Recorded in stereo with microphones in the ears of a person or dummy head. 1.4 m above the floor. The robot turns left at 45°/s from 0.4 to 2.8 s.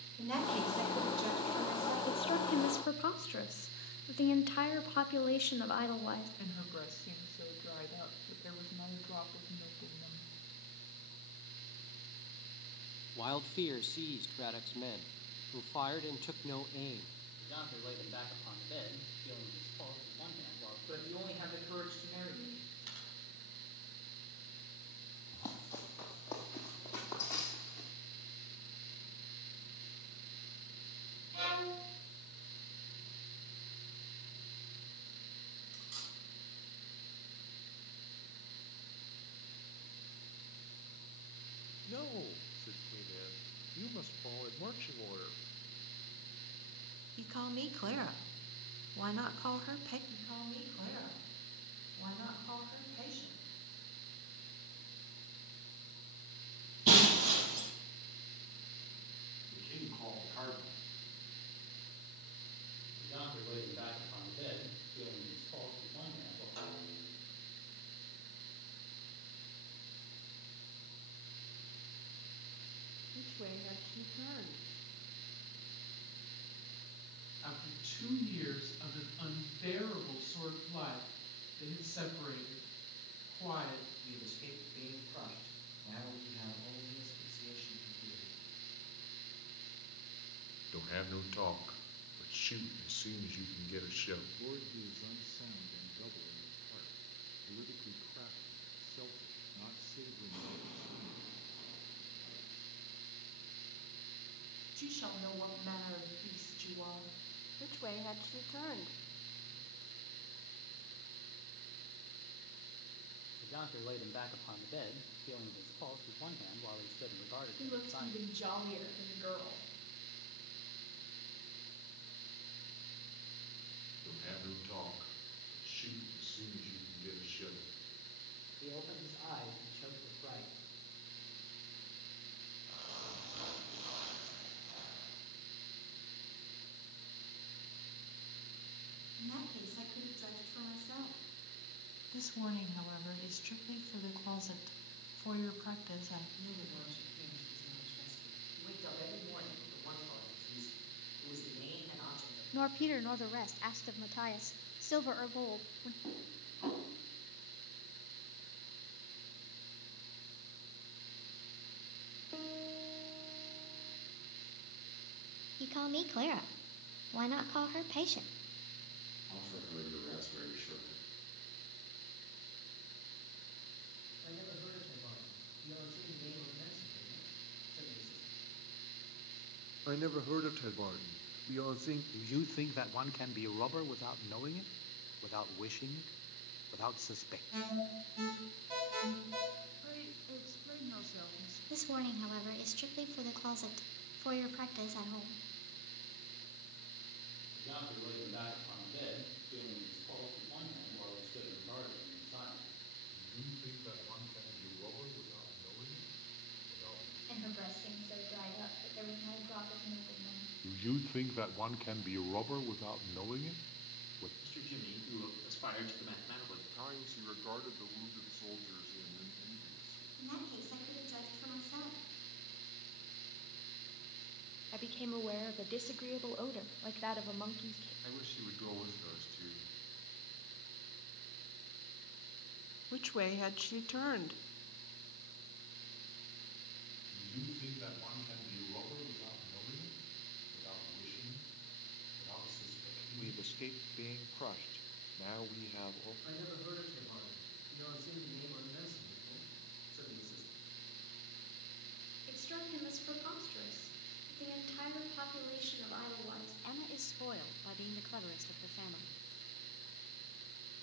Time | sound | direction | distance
0.2 | a woman speaking | 5° left | 5.5 m
2.1 | a woman speaking | 155° left | 1.1 m
6.4 | a woman speaking | 55° left (ahead or behind) | 1.2 m
13.2 | a man speaking | 20° left (ahead or behind) | 0.5 m
17.4 | a man speaking | 25° left (ahead or behind) | 2.5 m
20.9 | a man speaking | 30° right (ahead or behind) | 3 m
22.9 | a dropped coin | 55° right (ahead or behind) | 4 m
25.3 | running footsteps | 15° left (ahead or behind) | 3 m
31.3 | a violin | 35° right (ahead or behind) | 6.5 m
35.7 | cutlery clinking | 80° right | 4 m
41.9 | a man speaking | 55° left (ahead or behind) | 0.8 m
47.2 | a woman speaking | 75° right (ahead or behind) | 1.1 m
50.1 | a woman speaking | 60° right (ahead or behind) | 6 m
56.9 | breaking glass | 50° right (ahead or behind) | 5 m
59.5 | a man speaking | 10° right (ahead or behind) | 9 m
63.0 | a man speaking | 20° right (ahead or behind) | 5.5 m
66.6 | a snare drum | 60° right (ahead or behind) | 3.5 m
73.2 | a woman speaking | 55° right (ahead or behind) | 1.2 m
77.4 | a woman speaking | 10° left (ahead or behind) | 9.5 m
84.0 | a man speaking | 40° right (ahead or behind) | 5.5 m
90.7 | a man speaking | 70° left (ahead or behind) | 1.4 m
94.4 | a man speaking | 65° right (ahead or behind) | 0.9 m
100.3 | an explosion | centre (ahead or behind) | 5 m
104.8 | a woman speaking | 85° right | 3 m
107.6 | a woman speaking | 20° left (ahead or behind) | 1.0 m
113.4 | a man speaking | 50° left (ahead or behind) | 0.7 m
117.6 | a woman speaking | 40° right (ahead or behind) | 3 m
124.0 | a man speaking | 5° right (ahead or behind) | 4 m
128.6 | a man speaking | 20° right (ahead or behind) | 4.5 m
132.7 | a zipper | 45° right (ahead or behind) | 4 m
139.2 | a woman speaking | 65° right (ahead or behind) | 2.5 m
142.1 | a woman speaking | 85° left | 1.5 m
146.4 | a woman speaking | 35° right (ahead or behind) | 3 m
148.6 | a man speaking | 90° right | 5 m
152.5 | a woman speaking | 60° left (ahead or behind) | 0.5 m
156.0 | dishes clattering | 10° right (ahead or behind) | 6.5 m
162.3 | a piano | 5° left (ahead or behind) | 1.4 m
165.6 | a woman speaking | 45° right (ahead or behind) | 0.8 m
169.3 | a man speaking | 10° right (ahead or behind) | 8.5 m
174.2 | a man speaking | 35° right (ahead or behind) | 6 m
179.9 | a man speaking | 45° right (ahead or behind) | 0.6 m
182.1 | a man speaking | 60° left (ahead or behind) | 0.5 m
187.5 | an alarm | 25° right (ahead or behind) | 7.5 m
189.8 | a woman speaking | 75° right (ahead or behind) | 1.4 m
191.7 | a woman speaking | 70° right (ahead or behind) | 1.1 m
197.6 | a man speaking | 35° right (ahead or behind) | 4 m
203.1 | a man speaking | 5° right (ahead or behind) | 4.5 m
207.3 | a woman speaking | 5° right (ahead or behind) | 6.5 m
210.6 | a man speaking | 5° left (ahead or behind) | 0.6 m
214.4 | a man speaking | 25° left (ahead or behind) | 3 m
216.7 | a man speaking | 15° right (ahead or behind) | 1.0 m
220.2 | a woman speaking | 85° right | 4 m
224.7 | a woman speaking | centre (ahead or behind) | 0.9 m
228.0 | a man speaking | 80° right | 1.9 m
232.9 | a woman speaking | 80° left | 0.7 m
237.1 | a man speaking | centre (ahead or behind) | 8 m
243.2 | a man speaking | 40° left (ahead or behind) | 0.7 m
246.2 | a man speaking | 85° right | 4.5 m
252.3 | a woman speaking | 55° right (ahead or behind) | 4 m
256.6 | a woman speaking | 65° left (ahead or behind) | 0.8 m